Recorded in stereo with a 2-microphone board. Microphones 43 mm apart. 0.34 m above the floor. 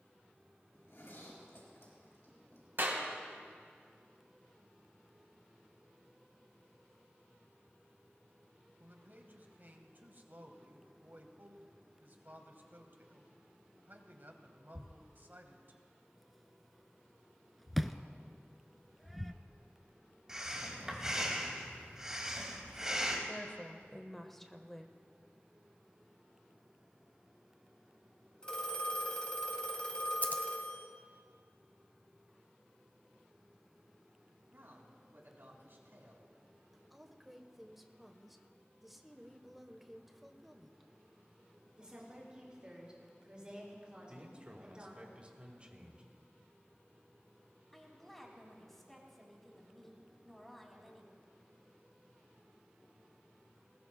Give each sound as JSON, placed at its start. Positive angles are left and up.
{"t": 0.7, "sound": "a zipper", "side_deg": 70, "distance_m": 4.0}
{"t": 2.8, "sound": "a clap", "side_deg": -60, "distance_m": 2.0}
{"t": 8.8, "sound": "a man speaking", "side_deg": -50, "distance_m": 1.5}
{"t": 14.8, "sound": "a thud", "side_deg": 0, "distance_m": 0.6}
{"t": 20.3, "sound": "breathing", "side_deg": -15, "distance_m": 2.5}
{"t": 23.3, "sound": "a woman speaking", "side_deg": 5, "distance_m": 1.0}
{"t": 28.4, "sound": "a phone ringing", "side_deg": 25, "distance_m": 2.5}
{"t": 30.2, "sound": "scissors", "side_deg": 40, "distance_m": 1.1}
{"t": 34.5, "sound": "a man speaking", "side_deg": -65, "distance_m": 3.0}
{"t": 36.7, "sound": "a woman speaking", "side_deg": -5, "distance_m": 1.0}
{"t": 41.8, "sound": "a woman speaking", "side_deg": -20, "distance_m": 4.5}
{"t": 44.1, "sound": "a man speaking", "side_deg": -30, "distance_m": 1.9}
{"t": 47.7, "sound": "a woman speaking", "side_deg": 5, "distance_m": 3.0}